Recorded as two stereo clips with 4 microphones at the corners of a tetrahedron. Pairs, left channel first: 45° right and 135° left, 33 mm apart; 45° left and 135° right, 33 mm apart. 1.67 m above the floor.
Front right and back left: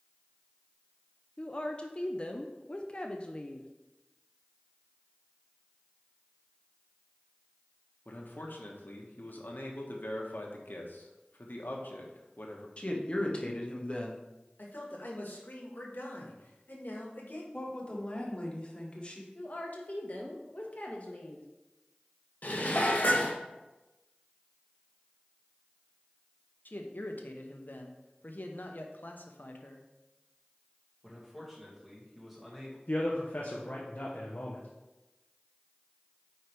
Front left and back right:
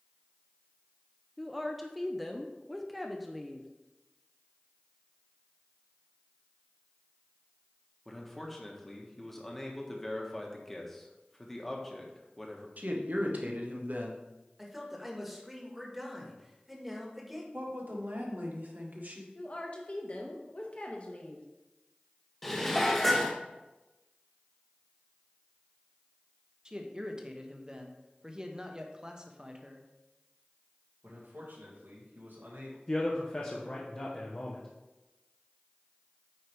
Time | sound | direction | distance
1.4 | a woman speaking | 45° right | 0.6 m
8.1 | a man speaking | 35° right | 1.4 m
12.8 | a man speaking | 100° right | 1.2 m
14.6 | a man speaking | 50° right | 1.6 m
17.5 | a woman speaking | 105° right | 1.6 m
19.4 | a woman speaking | 5° right | 1.6 m
22.4 | dishes clattering | 35° right | 1.2 m
26.6 | a man speaking | 65° right | 1.0 m
31.0 | a man speaking | 140° right | 2 m
32.9 | a man speaking | 5° right | 1.0 m